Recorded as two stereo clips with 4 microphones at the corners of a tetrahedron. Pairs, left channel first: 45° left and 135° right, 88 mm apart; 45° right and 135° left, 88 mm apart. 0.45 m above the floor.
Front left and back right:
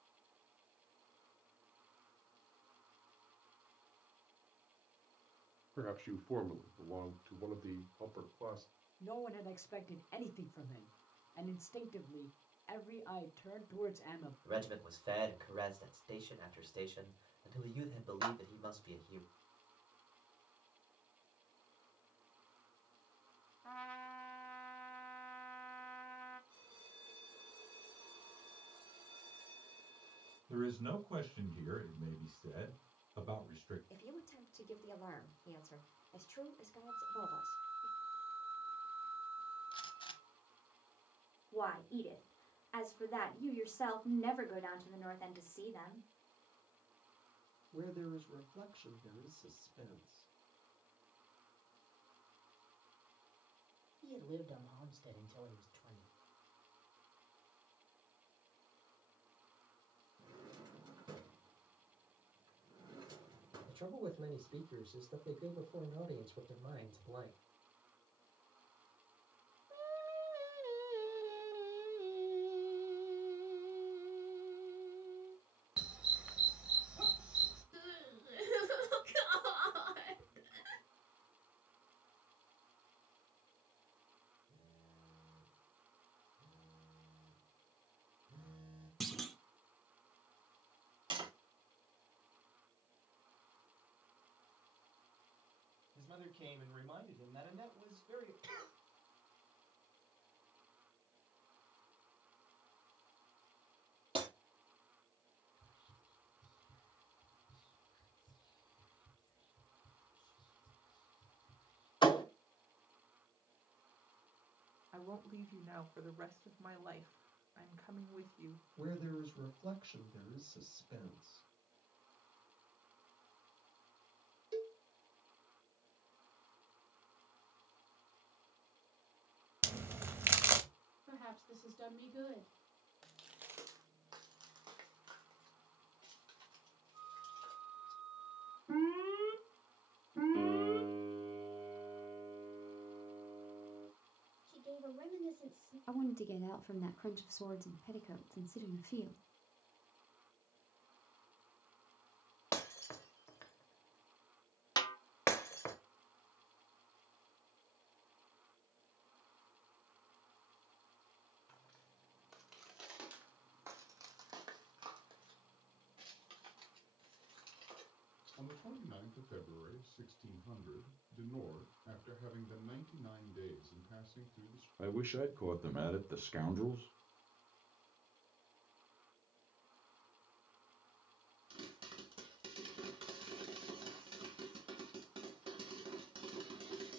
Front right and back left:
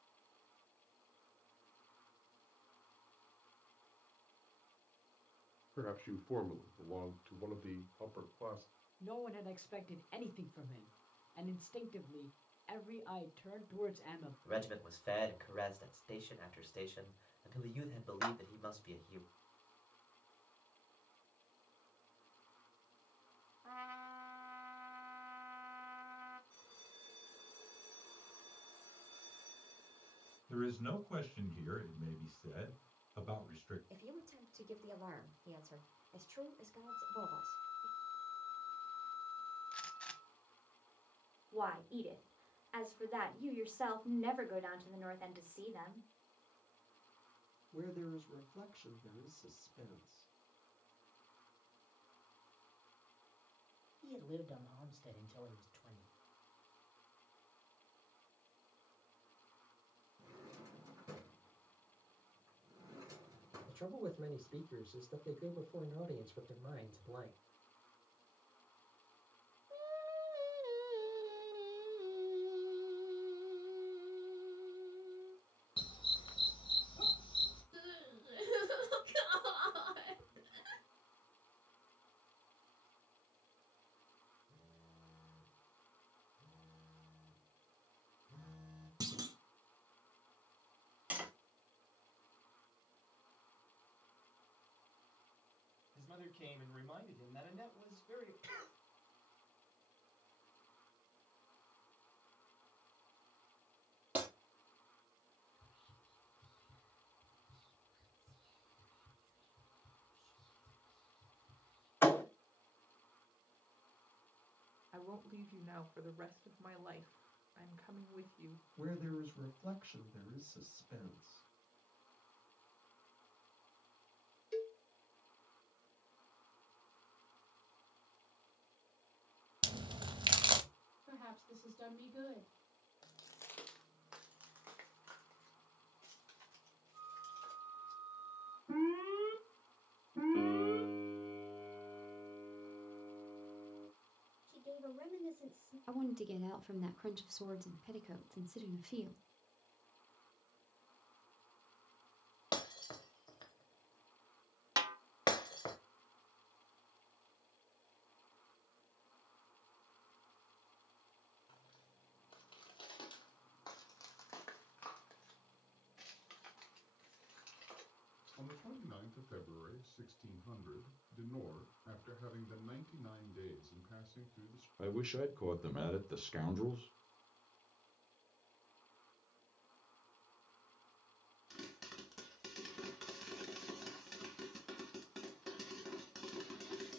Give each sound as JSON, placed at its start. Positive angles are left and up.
{"t": 5.8, "sound": "a man speaking", "azimuth_deg": -30, "distance_m": 0.8}
{"t": 9.0, "sound": "a man speaking", "azimuth_deg": 15, "distance_m": 0.8}
{"t": 14.4, "sound": "a man speaking", "azimuth_deg": -120, "distance_m": 2.0}
{"t": 18.2, "sound": "a clap", "azimuth_deg": -140, "distance_m": 2.5}
{"t": 23.6, "sound": "a trumpet", "azimuth_deg": 110, "distance_m": 1.2}
{"t": 26.5, "sound": "a bell", "azimuth_deg": -170, "distance_m": 3.0}
{"t": 30.5, "sound": "a man speaking", "azimuth_deg": -125, "distance_m": 2.5}
{"t": 33.9, "sound": "a woman speaking", "azimuth_deg": 90, "distance_m": 1.3}
{"t": 36.9, "sound": "a flute", "azimuth_deg": -145, "distance_m": 1.8}
{"t": 39.7, "sound": "a gunshot", "azimuth_deg": 35, "distance_m": 0.5}
{"t": 41.5, "sound": "a woman speaking", "azimuth_deg": 80, "distance_m": 1.5}
{"t": 47.7, "sound": "a man speaking", "azimuth_deg": -140, "distance_m": 3.0}
{"t": 54.0, "sound": "a man speaking", "azimuth_deg": -130, "distance_m": 2.5}
{"t": 60.2, "sound": "a drawer", "azimuth_deg": -175, "distance_m": 3.0}
{"t": 63.7, "sound": "a man speaking", "azimuth_deg": -150, "distance_m": 3.5}
{"t": 69.7, "sound": "singing", "azimuth_deg": 175, "distance_m": 0.6}
{"t": 75.8, "sound": "a dog barking", "azimuth_deg": -55, "distance_m": 1.4}
{"t": 77.7, "sound": "crying", "azimuth_deg": 170, "distance_m": 1.7}
{"t": 84.5, "sound": "a phone buzzing", "azimuth_deg": -145, "distance_m": 3.0}
{"t": 89.0, "sound": "a clunk", "azimuth_deg": 135, "distance_m": 0.7}
{"t": 91.1, "sound": "tapping", "azimuth_deg": -155, "distance_m": 2.5}
{"t": 96.0, "sound": "a man speaking", "azimuth_deg": -140, "distance_m": 3.0}
{"t": 98.4, "sound": "a cough", "azimuth_deg": -165, "distance_m": 3.0}
{"t": 104.2, "sound": "breaking glass", "azimuth_deg": -155, "distance_m": 3.5}
{"t": 105.6, "sound": "whispering", "azimuth_deg": 45, "distance_m": 2.0}
{"t": 112.0, "sound": "a thud", "azimuth_deg": 20, "distance_m": 1.2}
{"t": 114.9, "sound": "a woman speaking", "azimuth_deg": -170, "distance_m": 1.0}
{"t": 118.8, "sound": "a man speaking", "azimuth_deg": -160, "distance_m": 3.0}
{"t": 124.5, "sound": "a cowbell", "azimuth_deg": -125, "distance_m": 0.5}
{"t": 129.6, "sound": "a crack", "azimuth_deg": 160, "distance_m": 0.6}
{"t": 131.1, "sound": "a woman speaking", "azimuth_deg": -170, "distance_m": 2.0}
{"t": 133.0, "sound": "footsteps", "azimuth_deg": -40, "distance_m": 0.6}
{"t": 136.9, "sound": "a flute", "azimuth_deg": -175, "distance_m": 2.0}
{"t": 138.7, "sound": "an alarm", "azimuth_deg": 175, "distance_m": 3.0}
{"t": 140.3, "sound": "a piano", "azimuth_deg": -150, "distance_m": 3.5}
{"t": 144.5, "sound": "a woman speaking", "azimuth_deg": -160, "distance_m": 2.5}
{"t": 145.9, "sound": "a woman speaking", "azimuth_deg": 55, "distance_m": 0.7}
{"t": 152.5, "sound": "breaking glass", "azimuth_deg": -15, "distance_m": 0.8}
{"t": 154.8, "sound": "a snare drum", "azimuth_deg": 85, "distance_m": 0.7}
{"t": 161.5, "sound": "footsteps", "azimuth_deg": -30, "distance_m": 1.6}
{"t": 168.4, "sound": "a man speaking", "azimuth_deg": -140, "distance_m": 4.0}
{"t": 174.8, "sound": "a man speaking", "azimuth_deg": -155, "distance_m": 0.8}
{"t": 181.5, "sound": "a pop", "azimuth_deg": -135, "distance_m": 1.5}